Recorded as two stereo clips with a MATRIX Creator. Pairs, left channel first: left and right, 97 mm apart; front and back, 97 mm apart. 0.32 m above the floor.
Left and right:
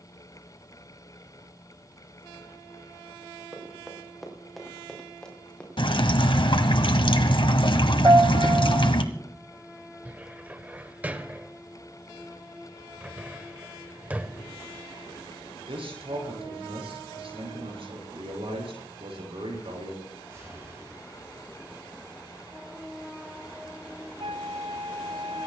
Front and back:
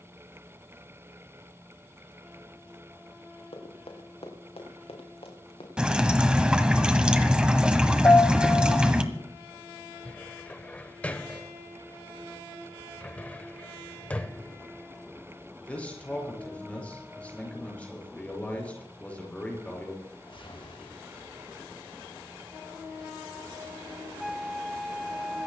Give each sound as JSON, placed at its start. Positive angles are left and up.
{"t": 3.5, "sound": "running footsteps", "azimuth_deg": -10, "distance_m": 4.0}
{"t": 5.8, "sound": "dripping", "azimuth_deg": 100, "distance_m": 1.3}
{"t": 8.0, "sound": "a piano", "azimuth_deg": -55, "distance_m": 1.4}
{"t": 10.1, "sound": "a cupboard door", "azimuth_deg": -45, "distance_m": 1.1}
{"t": 15.7, "sound": "a man speaking", "azimuth_deg": -75, "distance_m": 6.0}
{"t": 20.1, "sound": "a whoosh", "azimuth_deg": -25, "distance_m": 9.5}
{"t": 24.2, "sound": "a flute", "azimuth_deg": -95, "distance_m": 0.6}